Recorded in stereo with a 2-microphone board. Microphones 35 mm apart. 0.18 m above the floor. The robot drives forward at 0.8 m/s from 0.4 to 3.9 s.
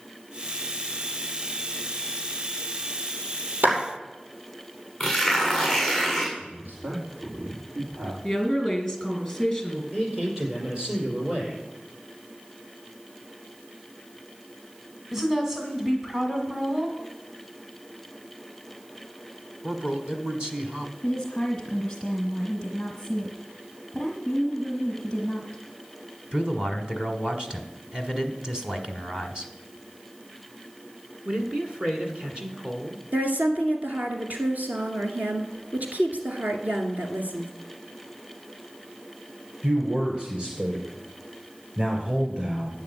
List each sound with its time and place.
3.6 s a clap: 75° right (ahead or behind), 5 m
5.0 s tearing paper: centre (ahead or behind), 7.5 m
6.4 s a man speaking: 60° right (ahead or behind), 5.5 m
8.2 s a woman speaking: centre (ahead or behind), 3 m
9.9 s a man speaking: 25° right (ahead or behind), 4.5 m
15.1 s a woman speaking: 10° right (ahead or behind), 1.6 m
19.6 s a man speaking: 25° right (ahead or behind), 1.4 m
21.0 s a woman speaking: 5° left (ahead or behind), 1.4 m
26.3 s a man speaking: 25° right (ahead or behind), 1.5 m
31.2 s a man speaking: 30° right (ahead or behind), 2 m
33.1 s a woman speaking: 55° right (ahead or behind), 2 m
39.6 s a man speaking: 35° right (ahead or behind), 3.5 m